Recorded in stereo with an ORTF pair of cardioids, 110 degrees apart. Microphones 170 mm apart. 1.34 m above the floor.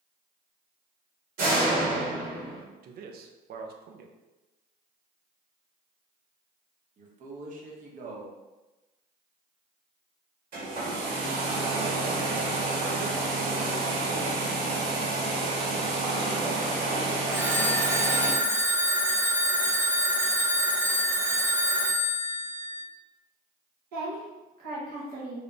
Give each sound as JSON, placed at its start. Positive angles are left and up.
{"t": 1.4, "sound": "a door slam", "azimuth_deg": -70, "distance_m": 1.6}
{"t": 2.8, "sound": "a man speaking", "azimuth_deg": -65, "distance_m": 0.6}
{"t": 7.0, "sound": "a man speaking", "azimuth_deg": -50, "distance_m": 1.1}
{"t": 10.5, "sound": "a hair dryer", "azimuth_deg": -65, "distance_m": 1.7}
{"t": 17.3, "sound": "a phone ringing", "azimuth_deg": -15, "distance_m": 0.7}
{"t": 23.9, "sound": "a woman speaking", "azimuth_deg": -60, "distance_m": 1.8}